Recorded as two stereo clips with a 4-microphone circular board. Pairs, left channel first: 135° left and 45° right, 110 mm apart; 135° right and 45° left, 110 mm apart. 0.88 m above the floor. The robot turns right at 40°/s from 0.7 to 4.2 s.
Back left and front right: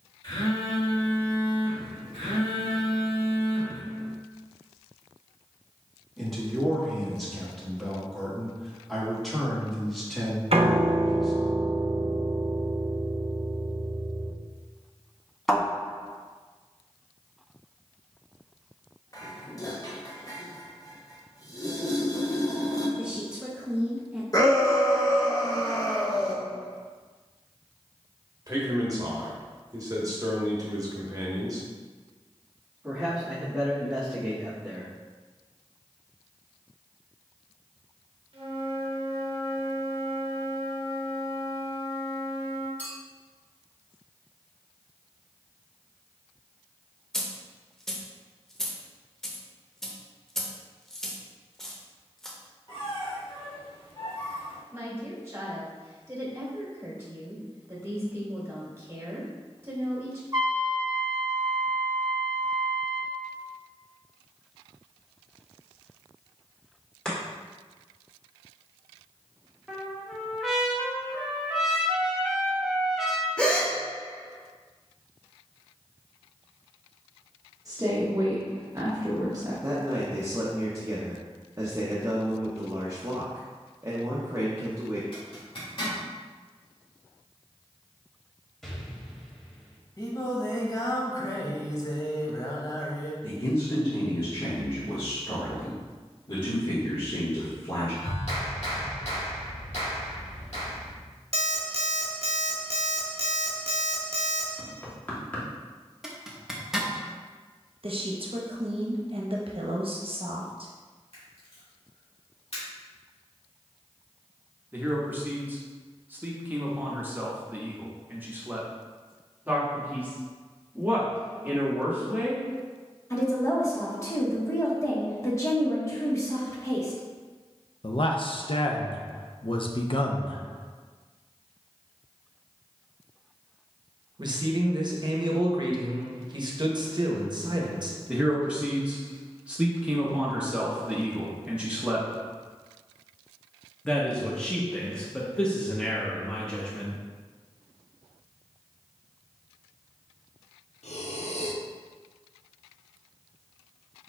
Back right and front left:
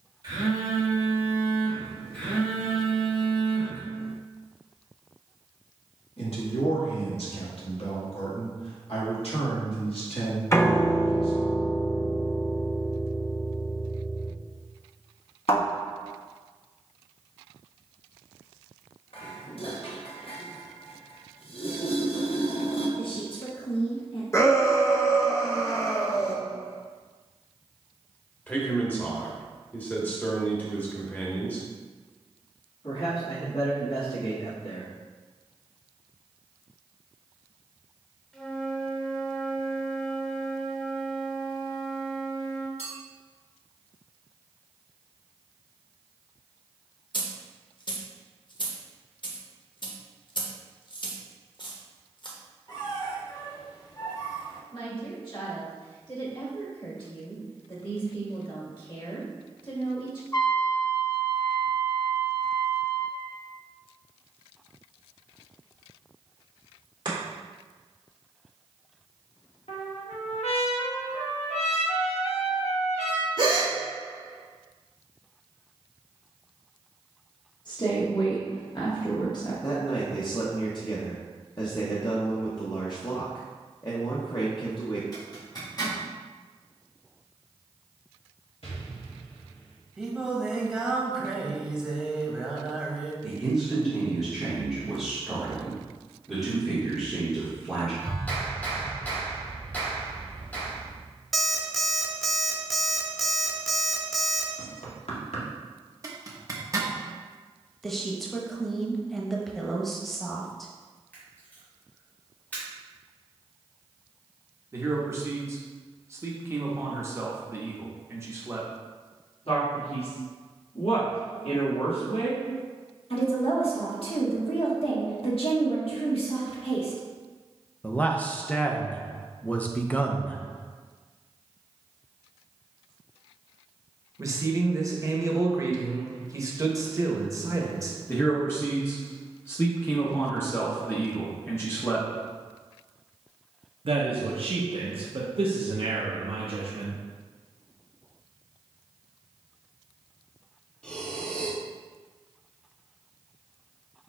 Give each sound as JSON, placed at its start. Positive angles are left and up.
{"t": 0.2, "sound": "a phone buzzing", "azimuth_deg": 85, "distance_m": 1.9}
{"t": 6.2, "sound": "a man speaking", "azimuth_deg": -135, "distance_m": 1.5}
{"t": 10.5, "sound": "a piano", "azimuth_deg": -70, "distance_m": 0.7}
{"t": 15.5, "sound": "a thud", "azimuth_deg": -135, "distance_m": 1.9}
{"t": 19.1, "sound": "dishes clattering", "azimuth_deg": -165, "distance_m": 0.8}
{"t": 23.0, "sound": "a woman speaking", "azimuth_deg": -125, "distance_m": 0.6}
{"t": 24.3, "sound": "a shout", "azimuth_deg": 170, "distance_m": 0.9}
{"t": 28.5, "sound": "a man speaking", "azimuth_deg": -70, "distance_m": 1.0}
{"t": 32.8, "sound": "a man speaking", "azimuth_deg": -135, "distance_m": 1.5}
{"t": 38.3, "sound": "a flute", "azimuth_deg": -55, "distance_m": 0.8}
{"t": 42.8, "sound": "a clink", "azimuth_deg": -150, "distance_m": 1.2}
{"t": 47.1, "sound": "a dropped coin", "azimuth_deg": -140, "distance_m": 0.7}
{"t": 52.7, "sound": "a squeak", "azimuth_deg": 175, "distance_m": 1.0}
{"t": 54.7, "sound": "a woman speaking", "azimuth_deg": -105, "distance_m": 1.7}
{"t": 60.3, "sound": "a trumpet", "azimuth_deg": -85, "distance_m": 0.8}
{"t": 67.0, "sound": "chopping", "azimuth_deg": 55, "distance_m": 1.4}
{"t": 69.7, "sound": "a trumpet", "azimuth_deg": -135, "distance_m": 0.8}
{"t": 73.4, "sound": "a gasp", "azimuth_deg": 60, "distance_m": 0.9}
{"t": 77.7, "sound": "a woman speaking", "azimuth_deg": -95, "distance_m": 0.8}
{"t": 79.6, "sound": "a man speaking", "azimuth_deg": -100, "distance_m": 0.6}
{"t": 85.1, "sound": "a zipper", "azimuth_deg": 175, "distance_m": 1.9}
{"t": 88.6, "sound": "an explosion", "azimuth_deg": -140, "distance_m": 1.3}
{"t": 90.0, "sound": "singing", "azimuth_deg": 125, "distance_m": 0.8}
{"t": 93.2, "sound": "a man speaking", "azimuth_deg": 130, "distance_m": 1.3}
{"t": 98.0, "sound": "a clap", "azimuth_deg": 150, "distance_m": 1.8}
{"t": 101.3, "sound": "an alarm clock", "azimuth_deg": -45, "distance_m": 0.6}
{"t": 104.6, "sound": "knocking", "azimuth_deg": -150, "distance_m": 1.0}
{"t": 106.0, "sound": "a zipper", "azimuth_deg": 35, "distance_m": 0.7}
{"t": 107.8, "sound": "a woman speaking", "azimuth_deg": -45, "distance_m": 0.8}
{"t": 111.1, "sound": "a camera shutter", "azimuth_deg": 150, "distance_m": 1.8}
{"t": 114.7, "sound": "a man speaking", "azimuth_deg": 10, "distance_m": 0.8}
{"t": 119.5, "sound": "a man speaking", "azimuth_deg": -115, "distance_m": 1.5}
{"t": 123.1, "sound": "a woman speaking", "azimuth_deg": -165, "distance_m": 1.3}
{"t": 127.8, "sound": "a man speaking", "azimuth_deg": 150, "distance_m": 0.6}
{"t": 134.2, "sound": "a man speaking", "azimuth_deg": -10, "distance_m": 0.7}
{"t": 138.1, "sound": "a man speaking", "azimuth_deg": -105, "distance_m": 0.7}
{"t": 143.8, "sound": "a man speaking", "azimuth_deg": 55, "distance_m": 0.7}
{"t": 150.8, "sound": "breathing", "azimuth_deg": 145, "distance_m": 0.6}